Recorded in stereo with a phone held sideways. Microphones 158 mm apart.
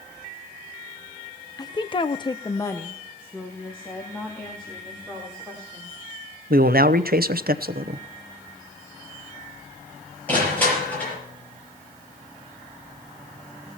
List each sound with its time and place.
1.6 s a woman speaking: 25° left (ahead or behind), 0.7 m; by 6.0 s 5° left (ahead or behind), 4 m
6.5 s a man speaking: 70° right (ahead or behind), 0.7 m
10.3 s crushing: 10° left (ahead or behind), 6 m